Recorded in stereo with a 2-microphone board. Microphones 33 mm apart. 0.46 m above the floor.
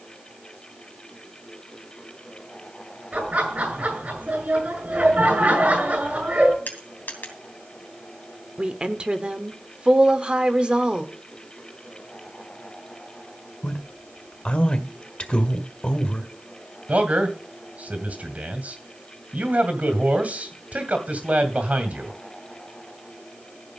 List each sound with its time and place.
3.1 s laughter: 50° right (ahead or behind), 8 m
6.7 s crushing: 70° left (ahead or behind), 3 m
8.6 s a woman speaking: 30° right (ahead or behind), 1.2 m
13.6 s a man speaking: 35° left (ahead or behind), 1.5 m
16.9 s a man speaking: 50° right (ahead or behind), 2 m